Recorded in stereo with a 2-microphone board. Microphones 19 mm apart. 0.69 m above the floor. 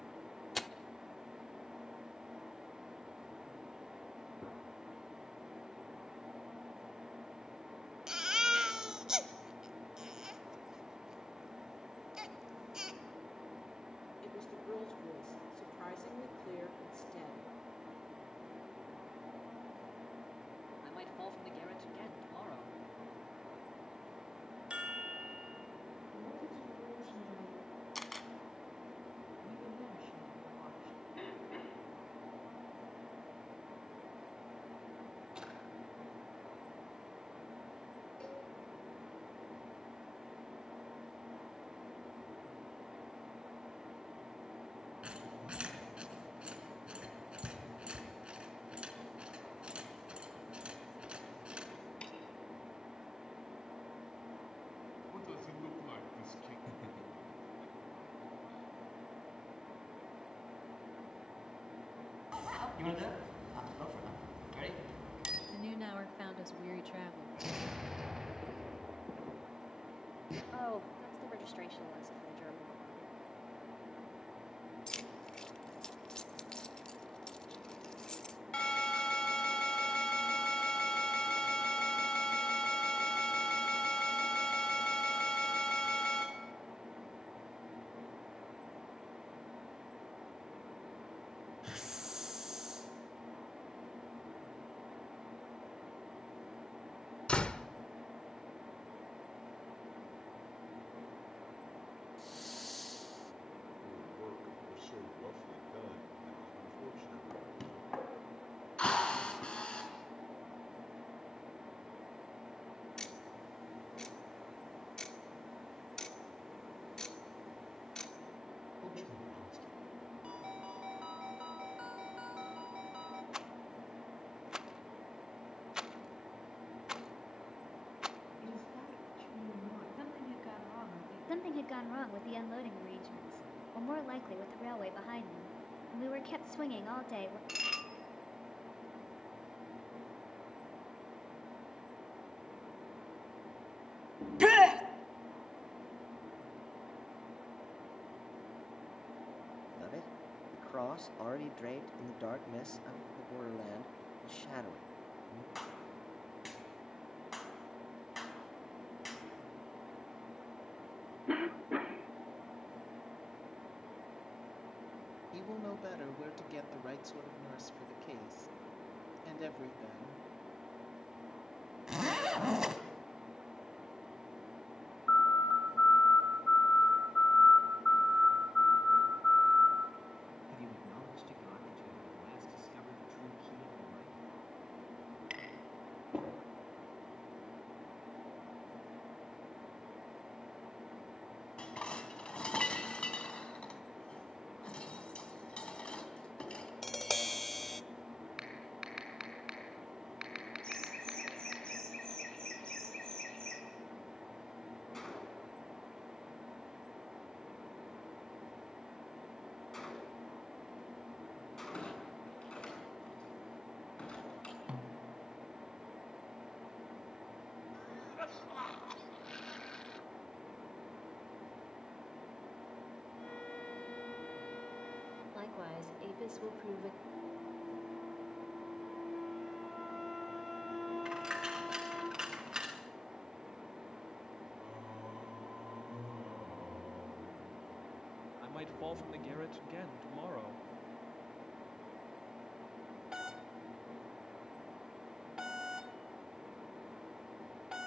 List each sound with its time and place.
0.6 s tearing paper: 5° left (ahead or behind), 0.7 m
4.4 s a gunshot: 35° right (ahead or behind), 6.5 m
8.1 s a baby crying: 40° right (ahead or behind), 1.2 m
14.2 s a woman speaking: 45° left (ahead or behind), 1.9 m
20.8 s a man speaking: 35° left (ahead or behind), 1.8 m
24.7 s a chime: 70° right (ahead or behind), 3 m
26.1 s a woman speaking: 15° right (ahead or behind), 9.5 m
27.9 s a camera shutter: 5° left (ahead or behind), 1.5 m
29.4 s a woman speaking: 55° right (ahead or behind), 6 m
31.1 s a cough: 35° left (ahead or behind), 5.5 m
35.4 s a drawer: 45° right (ahead or behind), 5 m
38.2 s a cowbell: 60° left (ahead or behind), 9.5 m
45.0 s a squeak: 85° right, 5 m
52.0 s a snare drum: 85° left, 4.5 m
55.1 s a man speaking: 75° left (ahead or behind), 5 m
56.7 s laughter: 30° left (ahead or behind), 4 m
62.3 s a bicycle bell: 55° right (ahead or behind), 3.5 m
65.5 s a woman speaking: 30° right (ahead or behind), 1.3 m
67.4 s an explosion: 25° right (ahead or behind), 4 m
70.5 s a woman speaking: 15° left (ahead or behind), 1.5 m
74.9 s keys jangling: 45° left (ahead or behind), 1.1 m
78.5 s an alarm: 65° left (ahead or behind), 5 m
91.6 s a hiss: 30° right (ahead or behind), 7 m
97.3 s a door slam: 80° left, 1.2 m
102.2 s a hiss: 10° left (ahead or behind), 1.0 m
103.8 s a man speaking: 35° right (ahead or behind), 3 m
107.3 s knocking: 20° left (ahead or behind), 4 m
108.8 s a drill: 85° left, 6 m
113.0 s ticking: 40° left (ahead or behind), 2 m
118.8 s a man speaking: 40° right (ahead or behind), 6 m
120.2 s a ringtone: 85° right, 2.5 m
123.3 s a rattle: 35° right (ahead or behind), 0.6 m
128.4 s a woman speaking: 60° left (ahead or behind), 7.5 m
130.0 s a woman speaking: 5° right (ahead or behind), 4.5 m
131.3 s a woman speaking: 45° left (ahead or behind), 1.3 m
137.5 s dishes clattering: 20° right (ahead or behind), 1.2 m
144.2 s a shout: 50° right (ahead or behind), 1.3 m
149.8 s a man speaking: 45° left (ahead or behind), 0.9 m
155.6 s a clap: 5° right (ahead or behind), 5 m
161.3 s a cough: 45° right (ahead or behind), 1.0 m
165.3 s a woman speaking: 10° right (ahead or behind), 1.4 m
171.9 s a zipper: 30° right (ahead or behind), 2 m
175.1 s a siren: 70° left (ahead or behind), 6.5 m; by 179.7 s 35° left (ahead or behind), 7.5 m
180.5 s a man speaking: 30° right (ahead or behind), 5.5 m
185.3 s tapping: 55° right (ahead or behind), 6.5 m
191.6 s dishes clattering: 75° left (ahead or behind), 3 m
196.8 s tapping: 10° left (ahead or behind), 0.7 m
198.4 s typing on a keyboard: 35° right (ahead or behind), 5.5 m
200.6 s laughter: 65° left (ahead or behind), 9 m
204.9 s a gunshot: 25° left (ahead or behind), 6 m
211.7 s a clunk: 80° left, 8 m
214.7 s a snare drum: 85° right, 3 m
217.7 s a cough: 45° left (ahead or behind), 1.4 m
223.2 s a violin: 80° left, 1.6 m
225.3 s a woman speaking: 50° right (ahead or behind), 2 m
227.1 s a flute: centre (ahead or behind), 5 m
231.1 s a dropped coin: 40° right (ahead or behind), 5.5 m
234.6 s singing: 60° right (ahead or behind), 4.5 m
238.4 s a man speaking: 30° right (ahead or behind), 0.8 m
243.1 s a doorbell: 40° right (ahead or behind), 1.4 m